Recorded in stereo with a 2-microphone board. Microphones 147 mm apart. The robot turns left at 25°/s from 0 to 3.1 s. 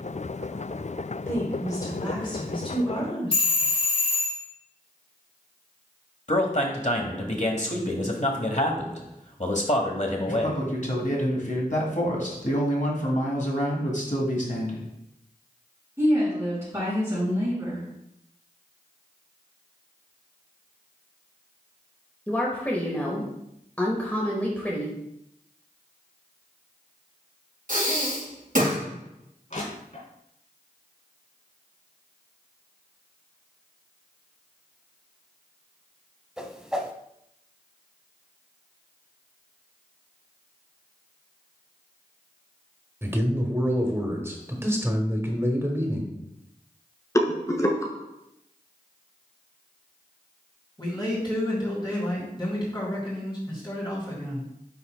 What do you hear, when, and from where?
1.3 s a woman speaking: 155° left, 1.7 m; by 4.0 s 110° left, 1.7 m
3.3 s a doorbell: 25° left (ahead or behind), 1.4 m
6.3 s a man speaking: 50° left (ahead or behind), 1.3 m
10.3 s a man speaking: 60° left (ahead or behind), 1.9 m
16.0 s a woman speaking: 20° right (ahead or behind), 4 m
22.3 s a woman speaking: 10° left (ahead or behind), 1.1 m
27.7 s breathing: 60° right (ahead or behind), 4 m
29.5 s crushing: 60° left (ahead or behind), 3.5 m
36.4 s a whoosh: 5° right (ahead or behind), 0.7 m
43.0 s a man speaking: 15° right (ahead or behind), 1.0 m
47.1 s a rattle: 20° left (ahead or behind), 1.1 m
50.8 s a man speaking: 30° left (ahead or behind), 3 m